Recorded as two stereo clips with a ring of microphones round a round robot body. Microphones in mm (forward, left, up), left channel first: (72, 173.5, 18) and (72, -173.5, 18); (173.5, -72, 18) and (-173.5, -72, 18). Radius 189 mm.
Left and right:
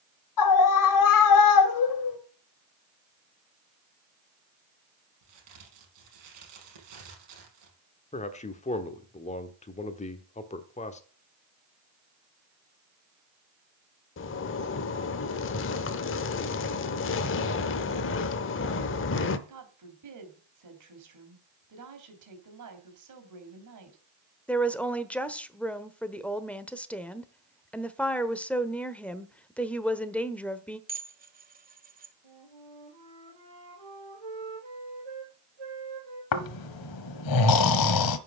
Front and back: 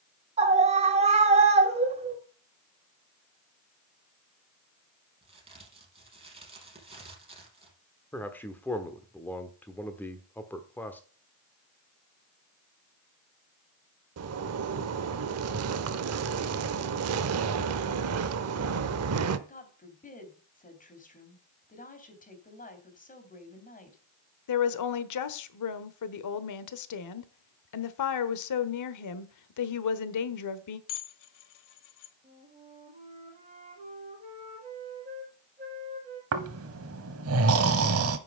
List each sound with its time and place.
0.4 s a scream: 110° left, 2 m
5.2 s a crack: 105° right, 5.5 m
8.1 s a man speaking: 75° left, 1.1 m
14.2 s a zipper: 140° left, 0.7 m
19.5 s a woman speaking: 65° right, 3.5 m
24.5 s a woman speaking: 5° left, 1.1 m
30.9 s dishes clattering: 25° right, 1.4 m
32.2 s a flute: 110° right, 5.5 m
36.3 s snoring: 125° left, 1.0 m